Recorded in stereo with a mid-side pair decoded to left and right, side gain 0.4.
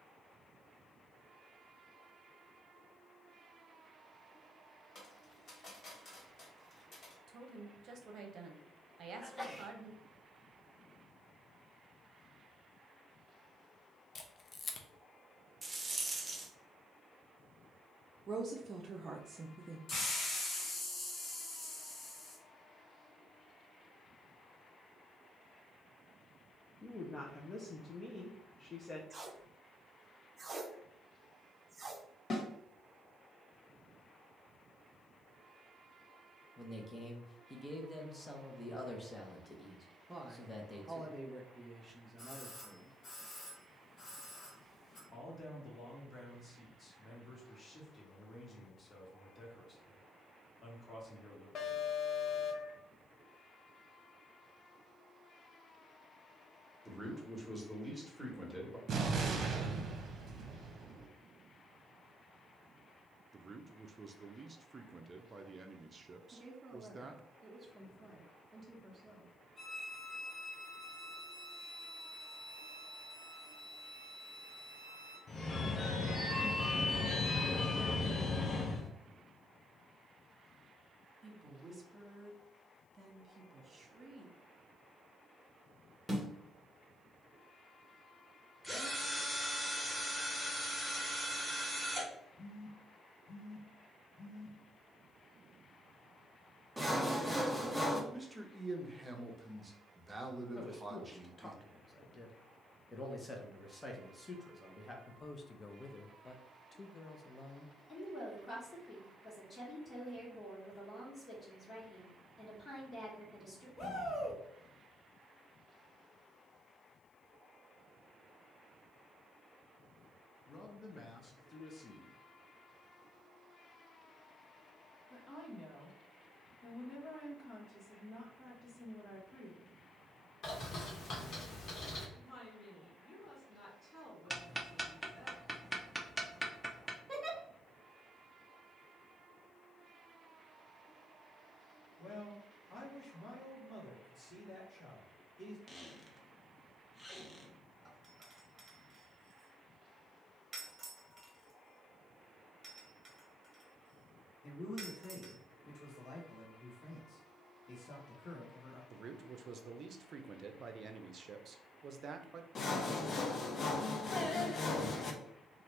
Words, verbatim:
Told him just what I'd done. I asked for pardon. Rosa felt her heart sink within her. You would not have listened to me, she said. When they came, he gave them some of the other salad to eat, Fine. so that they'd holiday recreations and other food. All down the long brown seats, members were shifting and arranging themselves in a decorous way, uncrossing their lips. The route, which was the least frequented, the route, which was the least frequented by the enemy's ships, was that it was from flight until first love. People whispered, then people shrieked. Mister Ian Hamilton's Ballad of Haji. Talked to him as I did. It only set him to reciting the sutras on behalf. Proposed to go with her, but two girls alone. In the road across the creek was a chubby tow-haired boy with a long switch in his right hand and a pine dagger and a strip. Rub the mask through a seed. But I know that whenever I'm conscious of not practicing what I preach. My Minnie, you must not tell what I'm Well, I wish my old mother could see that child. He's... They ruined the trade, which was the lifeblood of New France. They stopped the current ever up. The route, which was the least frequented by the enemy's ships, was that by...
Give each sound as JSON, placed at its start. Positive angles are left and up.
{"t": 5.0, "sound": "a dropped coin", "azimuth_deg": 60, "distance_m": 1.5}
{"t": 7.3, "sound": "a woman speaking", "azimuth_deg": -65, "distance_m": 0.7}
{"t": 9.2, "sound": "a sneeze", "azimuth_deg": 10, "distance_m": 1.1}
{"t": 14.2, "sound": "a camera shutter", "azimuth_deg": 55, "distance_m": 0.6}
{"t": 15.6, "sound": "a rattle", "azimuth_deg": -25, "distance_m": 0.9}
{"t": 18.3, "sound": "a woman speaking", "azimuth_deg": -45, "distance_m": 0.5}
{"t": 19.9, "sound": "a hiss", "azimuth_deg": 65, "distance_m": 1.1}
{"t": 26.8, "sound": "a woman speaking", "azimuth_deg": 30, "distance_m": 0.7}
{"t": 29.1, "sound": "tape being pulled", "azimuth_deg": -30, "distance_m": 0.7}
{"t": 32.3, "sound": "a snare drum", "azimuth_deg": 50, "distance_m": 1.6}
{"t": 36.6, "sound": "a man speaking", "azimuth_deg": 20, "distance_m": 1.0}
{"t": 40.1, "sound": "a man speaking", "azimuth_deg": -15, "distance_m": 0.9}
{"t": 42.2, "sound": "a doorbell", "azimuth_deg": 60, "distance_m": 1.4}
{"t": 45.1, "sound": "a man speaking", "azimuth_deg": 35, "distance_m": 1.5}
{"t": 51.5, "sound": "an alarm", "azimuth_deg": 70, "distance_m": 0.6}
{"t": 56.9, "sound": "a man speaking", "azimuth_deg": 0, "distance_m": 1.4}
{"t": 58.9, "sound": "an explosion", "azimuth_deg": -60, "distance_m": 0.8}
{"t": 63.3, "sound": "a man speaking", "azimuth_deg": -35, "distance_m": 0.5}
{"t": 66.3, "sound": "a woman speaking", "azimuth_deg": -35, "distance_m": 1.3}
{"t": 69.6, "sound": "a violin", "azimuth_deg": 30, "distance_m": 1.9}
{"t": 75.3, "sound": "a phone ringing", "azimuth_deg": 50, "distance_m": 0.6}
{"t": 81.2, "sound": "a woman speaking", "azimuth_deg": -35, "distance_m": 1.3}
{"t": 86.1, "sound": "a snare drum", "azimuth_deg": -10, "distance_m": 1.4}
{"t": 88.6, "sound": "a drill", "azimuth_deg": 5, "distance_m": 1.4}
{"t": 92.4, "sound": "a phone buzzing", "azimuth_deg": 55, "distance_m": 0.9}
{"t": 96.8, "sound": "sawing", "azimuth_deg": 0, "distance_m": 0.7}
{"t": 98.1, "sound": "a man speaking", "azimuth_deg": -15, "distance_m": 0.9}
{"t": 100.5, "sound": "a man speaking", "azimuth_deg": 25, "distance_m": 1.0}
{"t": 105.1, "sound": "a man speaking", "azimuth_deg": 40, "distance_m": 0.6}
{"t": 107.9, "sound": "a woman speaking", "azimuth_deg": 35, "distance_m": 1.6}
{"t": 113.8, "sound": "a shout", "azimuth_deg": 40, "distance_m": 1.6}
{"t": 120.5, "sound": "a man speaking", "azimuth_deg": 45, "distance_m": 0.7}
{"t": 125.1, "sound": "a woman speaking", "azimuth_deg": 50, "distance_m": 1.3}
{"t": 130.4, "sound": "a bird", "azimuth_deg": 65, "distance_m": 1.3}
{"t": 132.2, "sound": "a woman speaking", "azimuth_deg": 40, "distance_m": 1.6}
{"t": 134.3, "sound": "ticking", "azimuth_deg": -5, "distance_m": 0.6}
{"t": 137.1, "sound": "a giggle", "azimuth_deg": -15, "distance_m": 1.2}
{"t": 142.0, "sound": "a man speaking", "azimuth_deg": 55, "distance_m": 1.2}
{"t": 145.7, "sound": "a squeak", "azimuth_deg": 15, "distance_m": 0.9}
{"t": 147.8, "sound": "a doorbell", "azimuth_deg": -30, "distance_m": 1.2}
{"t": 154.4, "sound": "a man speaking", "azimuth_deg": 60, "distance_m": 1.5}
{"t": 158.9, "sound": "a man speaking", "azimuth_deg": -55, "distance_m": 0.5}
{"t": 162.6, "sound": "sawing", "azimuth_deg": 60, "distance_m": 0.6}
{"t": 164.1, "sound": "singing", "azimuth_deg": 65, "distance_m": 0.9}